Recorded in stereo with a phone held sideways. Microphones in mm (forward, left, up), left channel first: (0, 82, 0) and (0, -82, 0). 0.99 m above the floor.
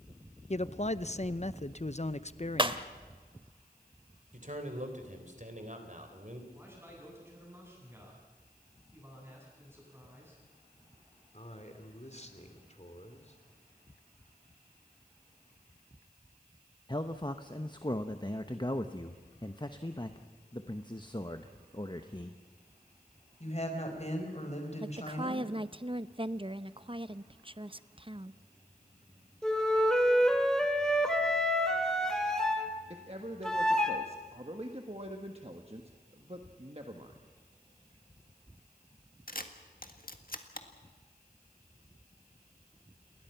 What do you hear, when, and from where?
0.5 s a man speaking: 45° left (ahead or behind), 0.7 m
2.6 s breaking glass: 30° right (ahead or behind), 1.2 m
4.3 s a man speaking: 50° right (ahead or behind), 4 m
6.5 s a man speaking: 15° right (ahead or behind), 10 m
11.3 s a man speaking: 45° left (ahead or behind), 3 m
16.9 s a man speaking: 30° left (ahead or behind), 1.0 m
23.4 s a woman speaking: 40° left (ahead or behind), 4 m
24.8 s a woman speaking: 30° right (ahead or behind), 0.7 m
29.4 s a flute: 5° left (ahead or behind), 2.5 m
32.9 s a man speaking: 40° right (ahead or behind), 1.4 m
39.3 s a camera shutter: 60° left (ahead or behind), 1.7 m